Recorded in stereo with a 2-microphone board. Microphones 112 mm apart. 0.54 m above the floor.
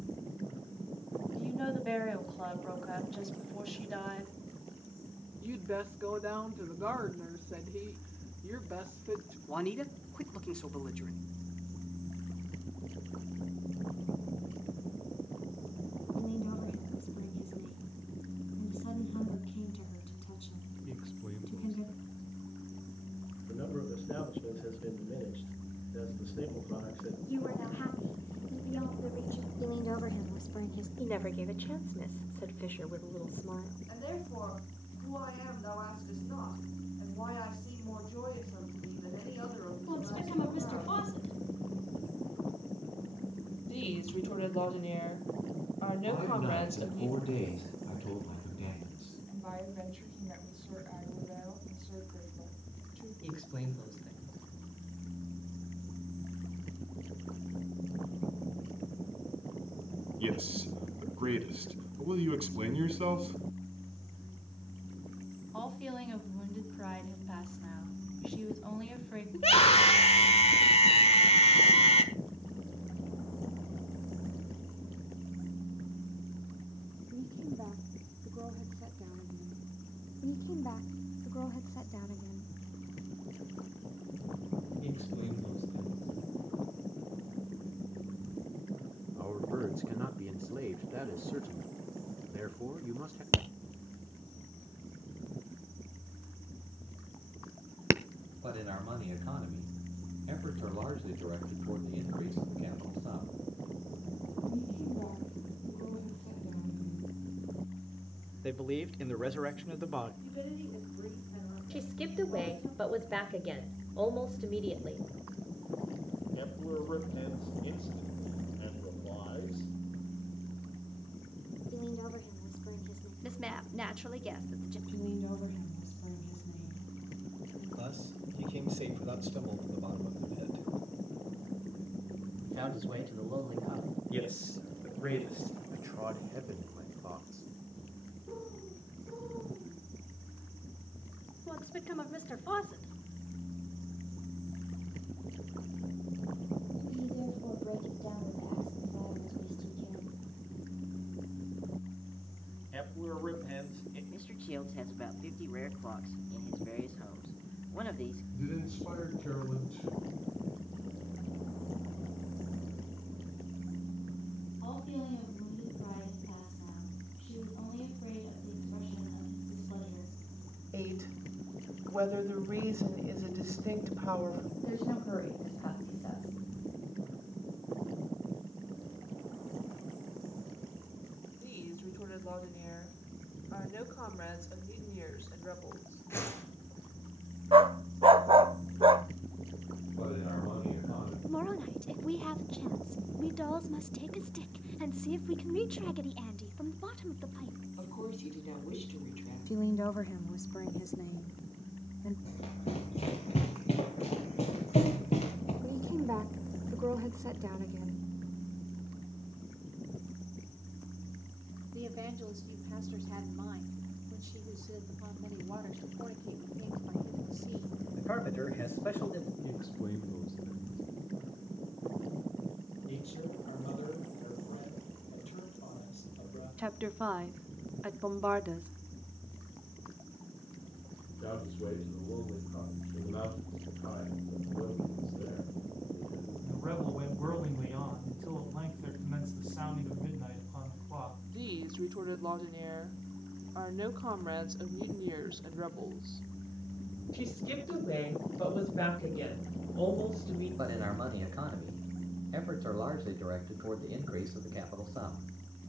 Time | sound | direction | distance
1.4 | a woman speaking | centre (ahead or behind) | 4 m
5.4 | a woman speaking | 15° right (ahead or behind) | 0.9 m
9.5 | a man speaking | 10° left (ahead or behind) | 1.3 m
16.2 | a woman speaking | 65° left (ahead or behind) | 4.5 m
20.9 | a man speaking | centre (ahead or behind) | 1.1 m
23.5 | a man speaking | 10° left (ahead or behind) | 6 m
27.2 | a woman speaking | 20° left (ahead or behind) | 7.5 m
29.6 | a woman speaking | 35° left (ahead or behind) | 1.3 m
31.0 | a woman speaking | 15° left (ahead or behind) | 1.5 m
33.9 | a woman speaking | 40° left (ahead or behind) | 7 m
39.9 | a woman speaking | 70° left (ahead or behind) | 5.5 m
43.6 | a woman speaking | 70° left (ahead or behind) | 3 m
46.1 | a man speaking | 75° left (ahead or behind) | 4.5 m
49.3 | a woman speaking | 5° right (ahead or behind) | 5 m
53.2 | a man speaking | 5° left (ahead or behind) | 4.5 m
60.2 | a man speaking | 60° right (ahead or behind) | 4 m
65.5 | a woman speaking | 5° left (ahead or behind) | 4 m
69.3 | a scream | 65° left (ahead or behind) | 1.6 m
77.1 | a woman speaking | 35° right (ahead or behind) | 1.0 m
80.2 | a woman speaking | 30° left (ahead or behind) | 0.7 m
84.8 | a man speaking | 80° left | 8.5 m
89.1 | a man speaking | 20° right (ahead or behind) | 0.9 m
93.3 | tapping | 25° right (ahead or behind) | 0.6 m
98.4 | a man speaking | 65° right (ahead or behind) | 2.5 m
104.5 | a woman speaking | 70° left (ahead or behind) | 6 m
108.4 | a man speaking | 5° right (ahead or behind) | 1.1 m
110.2 | a woman speaking | 45° left (ahead or behind) | 9 m
111.7 | a woman speaking | 5° right (ahead or behind) | 1.4 m
116.3 | a man speaking | 50° left (ahead or behind) | 2 m
121.7 | a woman speaking | 45° left (ahead or behind) | 2 m
123.2 | a woman speaking | 5° right (ahead or behind) | 1.0 m
124.9 | a woman speaking | 75° left (ahead or behind) | 4 m
127.8 | a man speaking | 70° right (ahead or behind) | 3 m
132.4 | a man speaking | 35° right (ahead or behind) | 4 m
134.1 | a man speaking | 10° left (ahead or behind) | 9 m
135.7 | a man speaking | 30° right (ahead or behind) | 2.5 m
138.3 | a bird | 5° right (ahead or behind) | 7.5 m
141.5 | a woman speaking | 15° left (ahead or behind) | 1.6 m
146.8 | a woman speaking | 40° left (ahead or behind) | 9.5 m
152.7 | a man speaking | 10° left (ahead or behind) | 3.5 m
154.1 | a man speaking | 10° left (ahead or behind) | 1.2 m
158.3 | a man speaking | 10° left (ahead or behind) | 5 m
164.6 | a woman speaking | 80° left | 5.5 m
170.7 | a woman speaking | 25° right (ahead or behind) | 3 m
174.6 | a woman speaking | 30° left (ahead or behind) | 3 m
181.3 | a woman speaking | 25° left (ahead or behind) | 2.5 m
186.1 | a whoosh | 20° left (ahead or behind) | 4 m
187.5 | a dog barking | 50° right (ahead or behind) | 0.6 m
190.0 | a man speaking | 65° left (ahead or behind) | 9 m
191.3 | a woman speaking | 5° left (ahead or behind) | 0.7 m
197.8 | a woman speaking | 75° left (ahead or behind) | 5.5 m
199.5 | a woman speaking | 30° left (ahead or behind) | 0.7 m
202.2 | running footsteps | 65° left (ahead or behind) | 6 m
205.6 | a woman speaking | 30° right (ahead or behind) | 1.4 m
211.7 | a woman speaking | 30° right (ahead or behind) | 1.2 m
217.9 | a man speaking | 20° left (ahead or behind) | 2 m
219.4 | a man speaking | 35° left (ahead or behind) | 1.3 m
222.8 | a man speaking | 80° left | 7.5 m
226.6 | a woman speaking | 15° right (ahead or behind) | 0.7 m
231.1 | a man speaking | 45° left (ahead or behind) | 6 m
236.4 | a man speaking | 15° right (ahead or behind) | 5.5 m
241.3 | a woman speaking | 40° right (ahead or behind) | 0.9 m
247.1 | a woman speaking | 35° left (ahead or behind) | 9.5 m
250.6 | a man speaking | 35° right (ahead or behind) | 2.5 m